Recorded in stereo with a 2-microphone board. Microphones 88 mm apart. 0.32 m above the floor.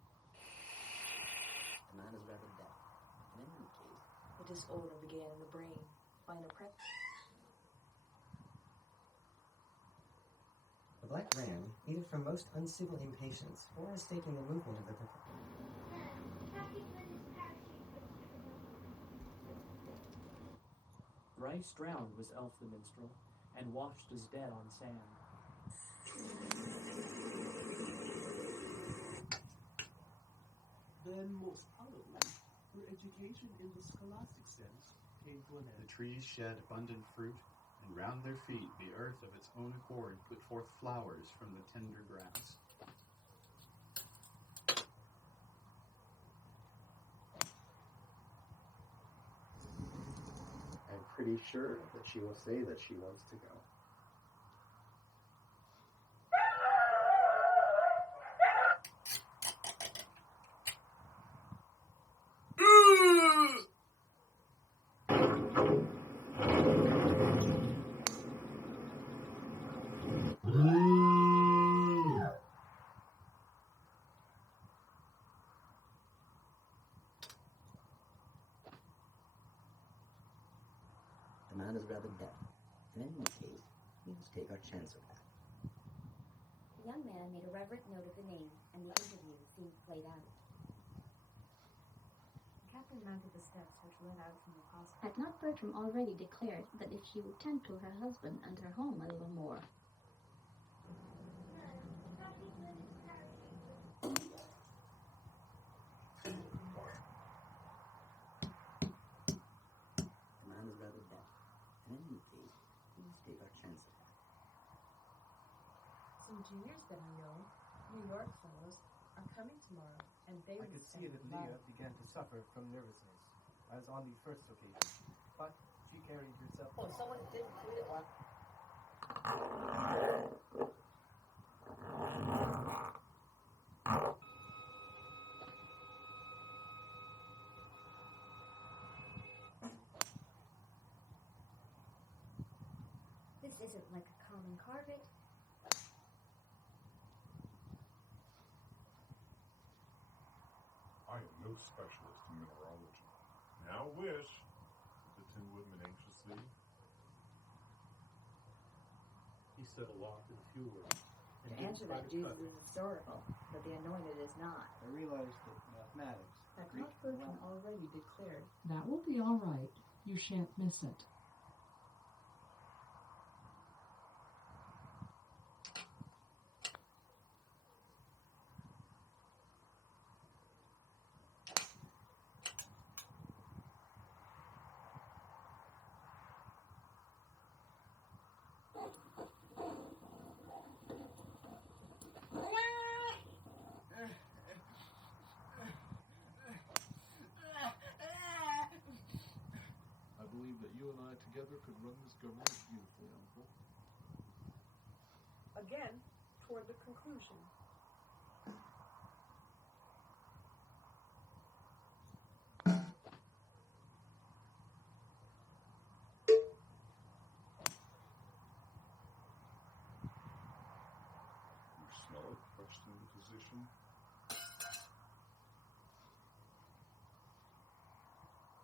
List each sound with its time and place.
0.3 s a hiss: 15° left (ahead or behind), 0.8 m
1.9 s a man speaking: 5° left (ahead or behind), 1.1 m
4.4 s a woman speaking: 10° left (ahead or behind), 1.7 m
6.8 s a cat meowing: 5° right (ahead or behind), 0.8 m
11.0 s a man speaking: 35° left (ahead or behind), 1.8 m
15.3 s a child speaking: 10° right (ahead or behind), 0.5 m
21.4 s a man speaking: 35° left (ahead or behind), 1.2 m
25.7 s a running tap: 30° left (ahead or behind), 0.6 m
29.3 s a clap: 20° left (ahead or behind), 1.2 m
31.0 s a woman speaking: 45° left (ahead or behind), 2 m
35.8 s a man speaking: 35° left (ahead or behind), 1.7 m
42.2 s a pop: 60° left (ahead or behind), 1.7 m
44.7 s typing on a keyboard: 10° left (ahead or behind), 1.1 m
49.5 s a crack: 45° right (ahead or behind), 0.5 m
50.9 s a man speaking: 25° left (ahead or behind), 1.2 m
56.3 s a dog barking: 15° left (ahead or behind), 0.5 m
58.8 s tape being pulled: 40° left (ahead or behind), 1.7 m
62.6 s a scream: 20° left (ahead or behind), 1.5 m
65.1 s a sliding door: 15° right (ahead or behind), 1.1 m
70.4 s an alarm: 5° right (ahead or behind), 1.6 m
77.2 s typing on a keyboard: 5° right (ahead or behind), 1.2 m
81.5 s a man speaking: 15° right (ahead or behind), 1.2 m
86.8 s a woman speaking: 20° left (ahead or behind), 1.0 m
92.6 s a woman speaking: 30° left (ahead or behind), 1.6 m
95.0 s a woman speaking: 15° right (ahead or behind), 1.1 m
100.8 s a child speaking: 25° left (ahead or behind), 0.8 m
104.0 s a splash: 35° left (ahead or behind), 1.7 m
108.4 s tapping: 25° right (ahead or behind), 0.5 m
110.4 s a man speaking: 25° left (ahead or behind), 1.3 m
116.2 s a woman speaking: 50° left (ahead or behind), 2.0 m
120.6 s a man speaking: 40° left (ahead or behind), 1.9 m
126.8 s a microwave: 40° left (ahead or behind), 1.5 m
129.0 s a zipper: 25° right (ahead or behind), 0.5 m
134.2 s a violin: 65° left (ahead or behind), 0.8 m
139.6 s a snare drum: 25° left (ahead or behind), 0.9 m
143.4 s a woman speaking: 25° left (ahead or behind), 0.9 m
151.1 s a man speaking: 25° left (ahead or behind), 1.9 m
153.6 s a man speaking: 30° left (ahead or behind), 1.8 m
159.6 s a man speaking: 40° left (ahead or behind), 2 m
161.5 s a woman speaking: 15° left (ahead or behind), 1.0 m
164.8 s a man speaking: 15° left (ahead or behind), 1.3 m
166.6 s a woman speaking: 35° left (ahead or behind), 1.4 m
168.6 s a woman speaking: 60° left (ahead or behind), 2.0 m
175.6 s a camera shutter: 55° left (ahead or behind), 0.9 m
182.6 s a buzzer: 15° right (ahead or behind), 1.1 m
188.7 s a cat meowing: 75° left (ahead or behind), 1.7 m
193.9 s crying: 70° left (ahead or behind), 1.5 m
200.2 s a man speaking: 10° right (ahead or behind), 1.0 m
205.6 s a woman speaking: 30° left (ahead or behind), 1.6 m
208.5 s a snare drum: 40° right (ahead or behind), 0.6 m
212.7 s a snare drum: 40° left (ahead or behind), 1.1 m
216.3 s a cowbell: 30° right (ahead or behind), 0.7 m
221.8 s a man speaking: 40° left (ahead or behind), 1.1 m
224.3 s dishes clattering: 60° left (ahead or behind), 1.4 m